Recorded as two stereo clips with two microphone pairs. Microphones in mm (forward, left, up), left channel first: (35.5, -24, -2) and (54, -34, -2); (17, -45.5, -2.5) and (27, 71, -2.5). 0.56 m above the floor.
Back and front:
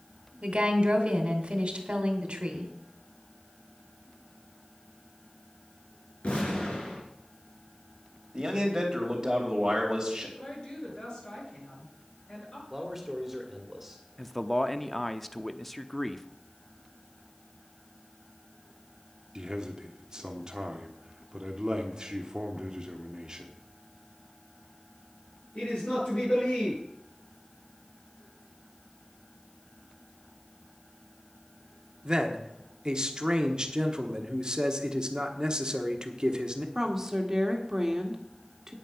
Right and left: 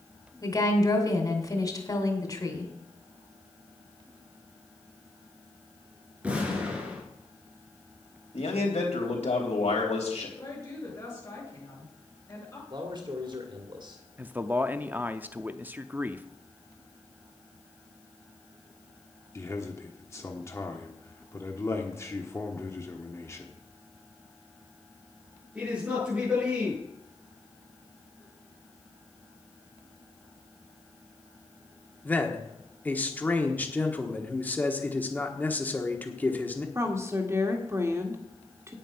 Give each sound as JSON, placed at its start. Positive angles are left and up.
{"t": 0.4, "sound": "a woman speaking", "azimuth_deg": -40, "distance_m": 2.5}
{"t": 6.2, "sound": "an explosion", "azimuth_deg": 165, "distance_m": 4.0}
{"t": 8.3, "sound": "a man speaking", "azimuth_deg": -90, "distance_m": 3.5}
{"t": 10.4, "sound": "a woman speaking", "azimuth_deg": -160, "distance_m": 7.5}
{"t": 12.7, "sound": "a man speaking", "azimuth_deg": 45, "distance_m": 2.0}
{"t": 14.2, "sound": "a man speaking", "azimuth_deg": 60, "distance_m": 0.6}
{"t": 19.4, "sound": "a man speaking", "azimuth_deg": -40, "distance_m": 1.2}
{"t": 25.6, "sound": "a man speaking", "azimuth_deg": 165, "distance_m": 6.0}
{"t": 32.0, "sound": "a man speaking", "azimuth_deg": -25, "distance_m": 1.3}
{"t": 36.8, "sound": "a woman speaking", "azimuth_deg": 30, "distance_m": 1.7}